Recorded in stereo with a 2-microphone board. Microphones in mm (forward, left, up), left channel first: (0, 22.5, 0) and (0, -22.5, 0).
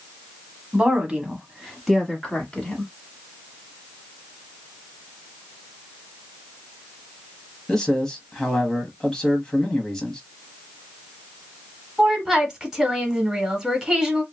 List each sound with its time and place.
0.7 s a woman speaking: 25° right (ahead or behind), 1.1 m; by 2.9 s 20° left (ahead or behind), 1.4 m
7.7 s a man speaking: 15° left (ahead or behind), 1.0 m
12.0 s a woman speaking: centre (ahead or behind), 1.3 m